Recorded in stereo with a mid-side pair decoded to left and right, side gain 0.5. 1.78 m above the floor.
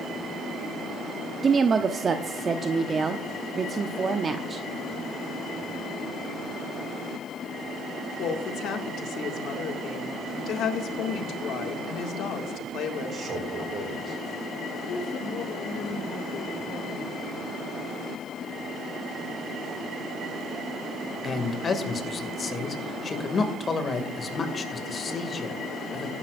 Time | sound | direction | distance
1.4 | a woman speaking | 40° right | 0.9 m
8.2 | a woman speaking | 70° left | 2 m
13.1 | a man speaking | 40° right | 6.5 m
14.9 | a woman speaking | 55° left | 8.5 m
21.2 | a man speaking | 35° left | 2.5 m